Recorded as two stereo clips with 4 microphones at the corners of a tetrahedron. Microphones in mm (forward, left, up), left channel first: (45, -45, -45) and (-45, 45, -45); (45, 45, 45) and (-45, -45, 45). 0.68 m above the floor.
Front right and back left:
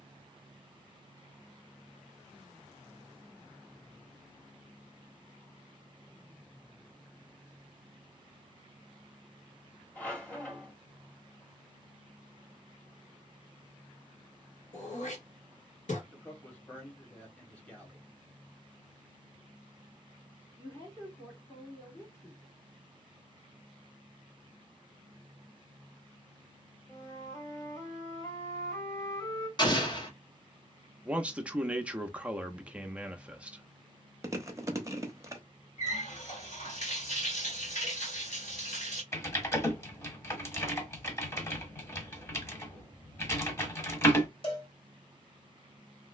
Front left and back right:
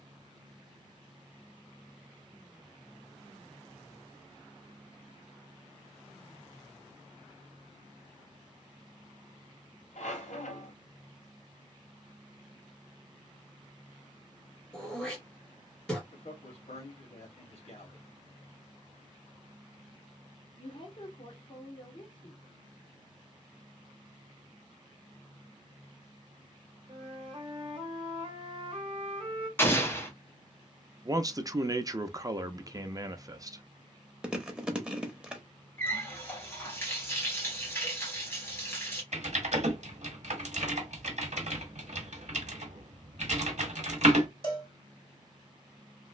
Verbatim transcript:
Cook was burned to death in his galley. You have your portfolio with you. Once the true nature of color became manifest.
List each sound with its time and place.
9.9 s a squeak: 35° left, 1.5 m
14.7 s throat clearing: 35° right, 1.6 m
16.1 s a man speaking: 30° left, 1.7 m
20.6 s a woman speaking: 10° left, 1.3 m
26.9 s a flute: 100° right, 1.2 m
29.6 s an explosion: 20° right, 1.0 m
31.1 s a man speaking: 155° right, 0.5 m
34.2 s chewing: 150° left, 0.8 m
35.8 s a running tap: 25° right, 1.3 m
39.1 s typing on a keyboard: 115° right, 1.0 m
44.4 s a cowbell: 10° right, 2.5 m